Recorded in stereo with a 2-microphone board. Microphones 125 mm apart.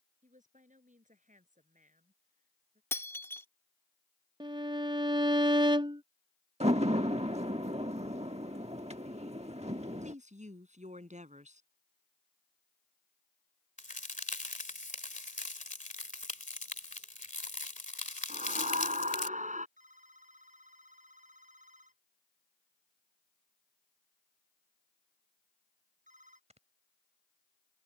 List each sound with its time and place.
0.2 s a woman speaking: 90° right
2.9 s breaking glass: 20° left (ahead or behind)
4.4 s a violin: 35° right (ahead or behind)
6.6 s a door slam: 60° right (ahead or behind)
10.0 s a woman speaking: 70° right (ahead or behind)
13.8 s a crack: 80° left
18.3 s a scream: 85° right
19.8 s a phone ringing: 80° right
26.5 s snoring: 60° right (ahead or behind)